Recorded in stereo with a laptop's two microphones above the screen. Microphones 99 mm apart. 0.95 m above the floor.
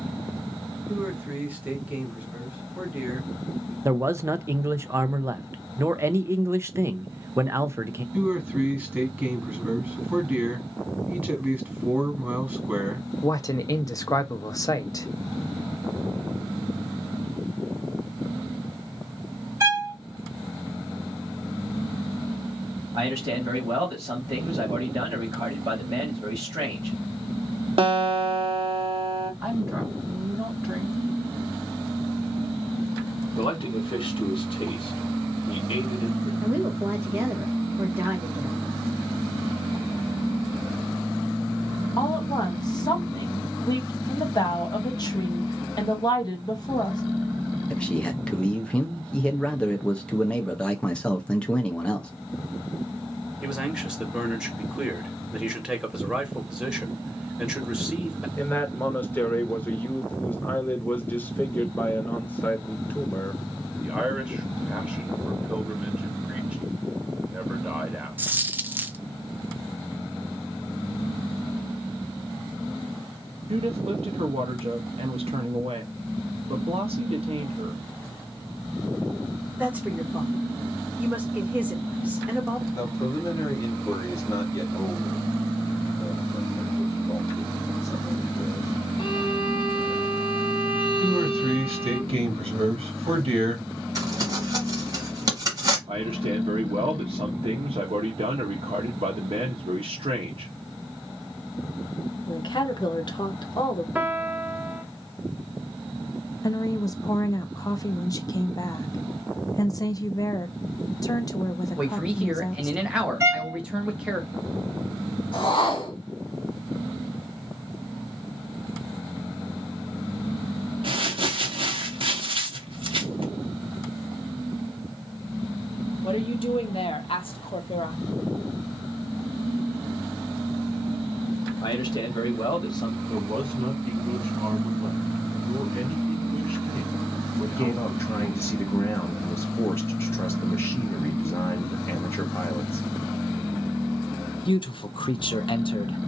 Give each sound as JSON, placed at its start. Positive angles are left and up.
{"t": 0.9, "sound": "a man speaking", "side_deg": -15, "distance_m": 1.0}
{"t": 3.9, "sound": "a man speaking", "side_deg": -25, "distance_m": 0.5}
{"t": 8.1, "sound": "a man speaking", "side_deg": -15, "distance_m": 1.6}
{"t": 13.2, "sound": "a man speaking", "side_deg": 35, "distance_m": 0.7}
{"t": 19.6, "sound": "a violin", "side_deg": -30, "distance_m": 1.1}
{"t": 22.9, "sound": "a man speaking", "side_deg": -40, "distance_m": 1.4}
{"t": 27.8, "sound": "a guitar", "side_deg": -70, "distance_m": 0.8}
{"t": 29.4, "sound": "a woman speaking", "side_deg": -30, "distance_m": 1.4}
{"t": 33.4, "sound": "a man speaking", "side_deg": 55, "distance_m": 1.3}
{"t": 36.4, "sound": "a woman speaking", "side_deg": -20, "distance_m": 0.5}
{"t": 42.0, "sound": "a woman speaking", "side_deg": 45, "distance_m": 1.0}
{"t": 47.7, "sound": "a man speaking", "side_deg": 10, "distance_m": 0.7}
{"t": 53.4, "sound": "a man speaking", "side_deg": -10, "distance_m": 1.4}
{"t": 58.4, "sound": "a man speaking", "side_deg": 20, "distance_m": 1.1}
{"t": 63.8, "sound": "a man speaking", "side_deg": -15, "distance_m": 1.4}
{"t": 68.2, "sound": "a dropped coin", "side_deg": -20, "distance_m": 0.5}
{"t": 73.5, "sound": "a woman speaking", "side_deg": -80, "distance_m": 0.7}
{"t": 79.6, "sound": "a woman speaking", "side_deg": -15, "distance_m": 0.8}
{"t": 82.7, "sound": "a man speaking", "side_deg": 30, "distance_m": 0.9}
{"t": 89.0, "sound": "a violin", "side_deg": 55, "distance_m": 1.5}
{"t": 91.0, "sound": "a man speaking", "side_deg": -70, "distance_m": 1.4}
{"t": 94.0, "sound": "crumpling", "side_deg": -40, "distance_m": 1.3}
{"t": 95.9, "sound": "a man speaking", "side_deg": -75, "distance_m": 0.8}
{"t": 102.3, "sound": "a woman speaking", "side_deg": 50, "distance_m": 0.8}
{"t": 104.0, "sound": "a piano", "side_deg": -15, "distance_m": 0.5}
{"t": 106.4, "sound": "a woman speaking", "side_deg": 35, "distance_m": 0.5}
{"t": 111.8, "sound": "a man speaking", "side_deg": -10, "distance_m": 0.8}
{"t": 113.2, "sound": "a violin", "side_deg": -30, "distance_m": 0.6}
{"t": 115.3, "sound": "a whoosh", "side_deg": 55, "distance_m": 1.6}
{"t": 120.8, "sound": "crumpling", "side_deg": -60, "distance_m": 0.8}
{"t": 126.0, "sound": "a woman speaking", "side_deg": 65, "distance_m": 0.8}
{"t": 131.6, "sound": "a man speaking", "side_deg": 45, "distance_m": 1.1}
{"t": 133.1, "sound": "a man speaking", "side_deg": -55, "distance_m": 1.4}
{"t": 137.5, "sound": "a man speaking", "side_deg": 25, "distance_m": 0.7}
{"t": 144.4, "sound": "a man speaking", "side_deg": 55, "distance_m": 0.5}